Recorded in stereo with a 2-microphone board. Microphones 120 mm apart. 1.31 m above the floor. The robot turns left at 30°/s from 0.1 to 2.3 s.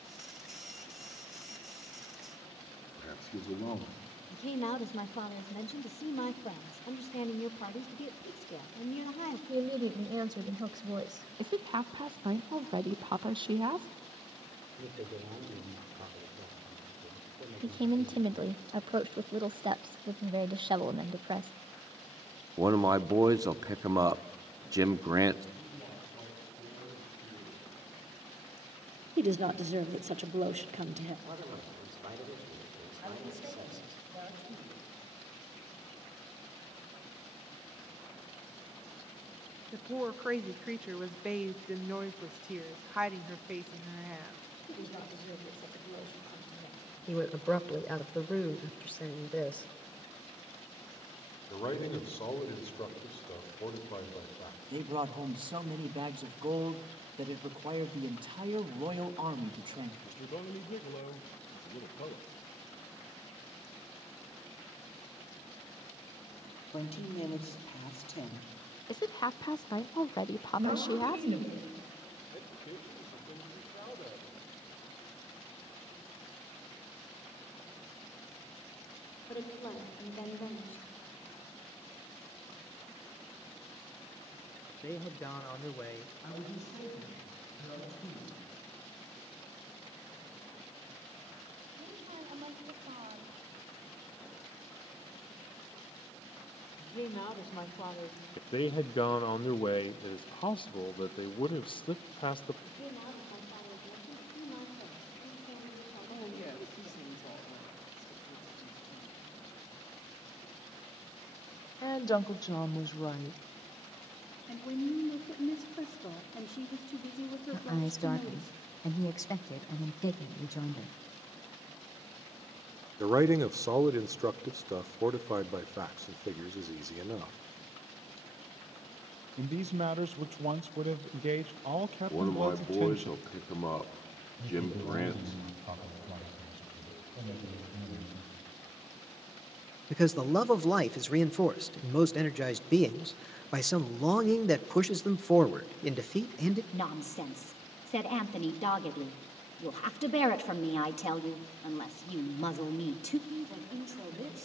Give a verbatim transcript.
Perhaps he is alone. He came out, as my father has mentioned, to see my friends, understanding your party's to be at Peekskill and near the highway. He immediately answered in Hook's voice. Is it half past nine already, Papa? She asked. He came in timidly, approached with little steps, looking very disheveled and depressed. One of my boys will pick him up. Jim Grant. He does not deserve that such a blow should come to him. The poor, crazy creature was bathed in noiseless tears, hiding her face in her hands. He does not deserve that such a blow should come to him. He went abruptly out of the room after saying this. The writing of solid instructive stuff fortified by fact. They brought home so many bags of gold that it required the entire royal army to transport. Mister Barnaby Bigelow, a little poet. Twenty minutes past ten. Is it half past nine already, Papa? She asked. Education is something to be proud of. But it's left and then vanished. They had gone on their way. I was insulted. No, too. Came out as my father. If they had gone on their way, it is possible that they would have slipped past the. Came out as my father mentioned to see my friends. Oh yes, he seems all right. And Uncle John was right. And when you looked at Miss Crystal, and she was too busy with her, her eyes darkened, and he expected an indignant rejoinder. The writing of solid instructive stuff fortified by facts and figures is easy enough. In these matters which once would have engaged all Captain One of my boys attention. will pick him up. Jim Grant. Because the love of life is reinforced in most energized beings by some longing that pushes them forward in defeat and in... Nonsense, said Anthony doggedly. You'll have to bear it from me, I tell you, unless you muzzle me too. Even intro bits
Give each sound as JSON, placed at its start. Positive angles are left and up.
{"t": 3.0, "sound": "a man speaking", "side_deg": 55, "distance_m": 2.0}
{"t": 4.3, "sound": "a woman speaking", "side_deg": 60, "distance_m": 1.7}
{"t": 9.5, "sound": "a woman speaking", "side_deg": -30, "distance_m": 0.8}
{"t": 11.4, "sound": "a woman speaking", "side_deg": -45, "distance_m": 0.8}
{"t": 14.8, "sound": "a man speaking", "side_deg": -40, "distance_m": 5.0}
{"t": 17.6, "sound": "a woman speaking", "side_deg": -45, "distance_m": 0.7}
{"t": 22.6, "sound": "a man speaking", "side_deg": -30, "distance_m": 0.6}
{"t": 25.6, "sound": "a man speaking", "side_deg": 30, "distance_m": 9.5}
{"t": 29.2, "sound": "a woman speaking", "side_deg": -75, "distance_m": 1.1}
{"t": 31.2, "sound": "a man speaking", "side_deg": -40, "distance_m": 5.0}
{"t": 33.0, "sound": "a woman speaking", "side_deg": -20, "distance_m": 8.5}
{"t": 39.7, "sound": "a woman speaking", "side_deg": -10, "distance_m": 1.1}
{"t": 44.7, "sound": "a woman speaking", "side_deg": 45, "distance_m": 5.5}
{"t": 47.1, "sound": "a woman speaking", "side_deg": 10, "distance_m": 1.1}
{"t": 51.5, "sound": "a man speaking", "side_deg": 55, "distance_m": 3.5}
{"t": 54.7, "sound": "a man speaking", "side_deg": -45, "distance_m": 1.5}
{"t": 60.0, "sound": "a man speaking", "side_deg": 80, "distance_m": 1.3}
{"t": 66.7, "sound": "a woman speaking", "side_deg": 55, "distance_m": 3.0}
{"t": 68.9, "sound": "a woman speaking", "side_deg": 35, "distance_m": 0.5}
{"t": 70.6, "sound": "a woman speaking", "side_deg": -55, "distance_m": 8.5}
{"t": 72.3, "sound": "a man speaking", "side_deg": 55, "distance_m": 4.5}
{"t": 79.3, "sound": "a woman speaking", "side_deg": 55, "distance_m": 3.0}
{"t": 84.7, "sound": "a man speaking", "side_deg": 20, "distance_m": 1.1}
{"t": 86.2, "sound": "a woman speaking", "side_deg": 70, "distance_m": 10.0}
{"t": 91.8, "sound": "a woman speaking", "side_deg": -55, "distance_m": 3.5}
{"t": 96.8, "sound": "a woman speaking", "side_deg": 50, "distance_m": 2.5}
{"t": 98.4, "sound": "a man speaking", "side_deg": 45, "distance_m": 0.7}
{"t": 102.6, "sound": "a woman speaking", "side_deg": 65, "distance_m": 4.5}
{"t": 106.1, "sound": "a woman speaking", "side_deg": 85, "distance_m": 2.5}
{"t": 111.8, "sound": "a woman speaking", "side_deg": 30, "distance_m": 0.8}
{"t": 114.5, "sound": "a woman speaking", "side_deg": 40, "distance_m": 1.3}
{"t": 117.5, "sound": "a woman speaking", "side_deg": 25, "distance_m": 1.1}
{"t": 123.0, "sound": "a man speaking", "side_deg": -25, "distance_m": 0.7}
{"t": 129.4, "sound": "a man speaking", "side_deg": -70, "distance_m": 0.6}
{"t": 132.1, "sound": "a man speaking", "side_deg": 35, "distance_m": 1.2}
{"t": 134.4, "sound": "a man speaking", "side_deg": -45, "distance_m": 8.5}
{"t": 139.9, "sound": "a man speaking", "side_deg": 0, "distance_m": 0.8}
{"t": 146.7, "sound": "a woman speaking", "side_deg": 65, "distance_m": 1.8}
{"t": 153.3, "sound": "a man speaking", "side_deg": -25, "distance_m": 4.0}